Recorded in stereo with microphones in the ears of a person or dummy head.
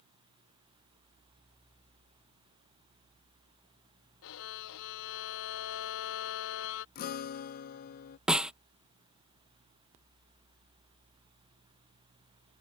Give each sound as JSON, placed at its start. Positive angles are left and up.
{"t": 4.2, "sound": "a violin", "side_deg": 70}
{"t": 7.0, "sound": "a guitar", "side_deg": 45}
{"t": 8.3, "sound": "a snare drum", "side_deg": -5}